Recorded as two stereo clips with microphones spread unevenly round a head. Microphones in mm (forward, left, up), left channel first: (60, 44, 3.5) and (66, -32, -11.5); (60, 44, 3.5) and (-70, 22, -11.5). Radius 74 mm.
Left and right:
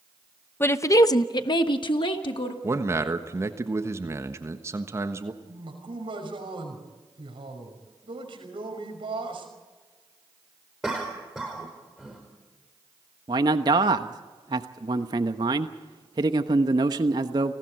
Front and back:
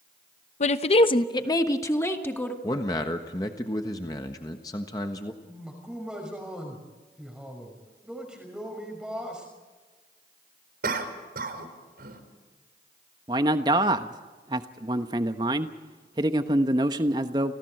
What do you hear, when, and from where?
0.6 s a woman speaking: 30° left, 1.0 m; by 2.5 s 85° left, 2.5 m
2.6 s a man speaking: 60° right, 1.3 m
5.4 s a man speaking: 85° right, 5.5 m
10.8 s a cough: 175° right, 4.5 m
13.3 s a man speaking: 110° right, 1.1 m